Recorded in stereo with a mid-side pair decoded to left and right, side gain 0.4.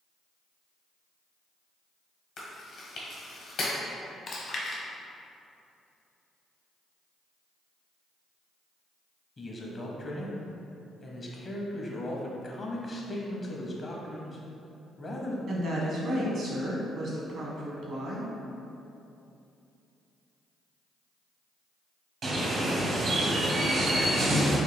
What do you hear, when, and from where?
2.4 s chewing: 65° left, 1.1 m
4.3 s chewing: 45° left, 0.8 m
9.4 s a man speaking: 40° left, 0.7 m
15.5 s a woman speaking: 70° right, 0.9 m
22.2 s a bird: 60° right, 0.7 m